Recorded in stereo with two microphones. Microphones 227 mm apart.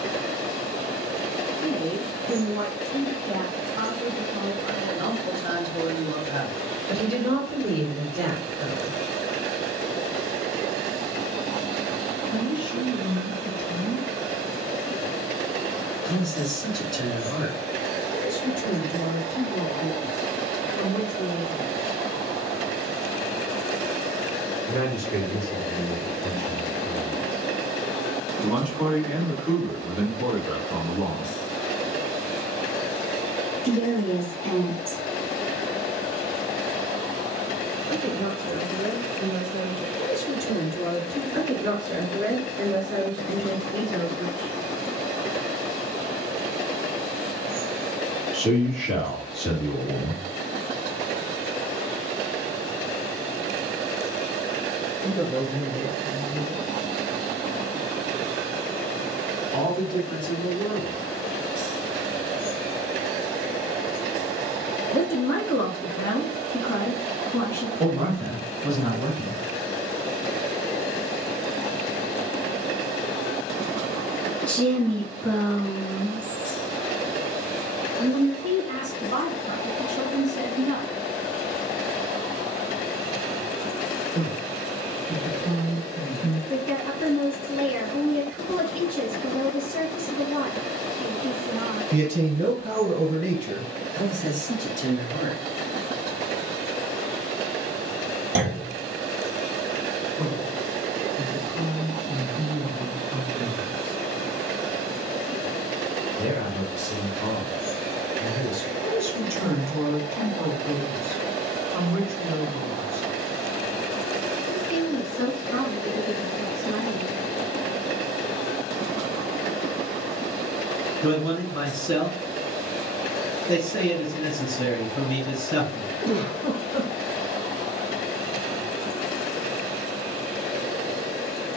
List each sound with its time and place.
1.6 s a woman speaking: 25° right (ahead or behind), 1.2 m
4.6 s a man speaking: 25° right (ahead or behind), 1.5 m
6.9 s a woman speaking: 25° right (ahead or behind), 1.5 m
12.3 s a woman speaking: 25° left (ahead or behind), 1.2 m
16.0 s a man speaking: centre (ahead or behind), 1.5 m
18.1 s a woman speaking: 35° left (ahead or behind), 2 m
24.7 s a man speaking: 50° left (ahead or behind), 2 m
28.4 s a man speaking: 5° right (ahead or behind), 1.2 m
33.6 s a woman speaking: 25° right (ahead or behind), 1.3 m
37.9 s a woman speaking: 25° left (ahead or behind), 1.7 m
40.0 s a woman speaking: 25° left (ahead or behind), 2.0 m
41.3 s a woman speaking: 20° right (ahead or behind), 1.6 m
48.3 s a man speaking: centre (ahead or behind), 2 m
55.0 s a man speaking: 25° left (ahead or behind), 1.7 m
59.5 s a man speaking: 20° left (ahead or behind), 1.1 m
64.9 s a woman speaking: 10° left (ahead or behind), 1.2 m
67.8 s a man speaking: 30° right (ahead or behind), 2.0 m
74.5 s a woman speaking: 5° left (ahead or behind), 1.1 m
78.0 s a woman speaking: 35° left (ahead or behind), 1.5 m
84.2 s a man speaking: 20° right (ahead or behind), 2.0 m
86.5 s a woman speaking: 25° left (ahead or behind), 1.6 m
91.9 s a man speaking: 35° right (ahead or behind), 1.4 m
93.9 s a man speaking: 35° left (ahead or behind), 1.6 m
98.3 s a clunk: 60° right (ahead or behind), 0.9 m
100.2 s a man speaking: 25° right (ahead or behind), 1.5 m
106.2 s a man speaking: 30° left (ahead or behind), 1.5 m
108.8 s a woman speaking: 10° right (ahead or behind), 1.2 m
114.5 s a woman speaking: 15° left (ahead or behind), 1.3 m
121.0 s a man speaking: 20° left (ahead or behind), 1.3 m
126.0 s a giggle: 25° left (ahead or behind), 0.9 m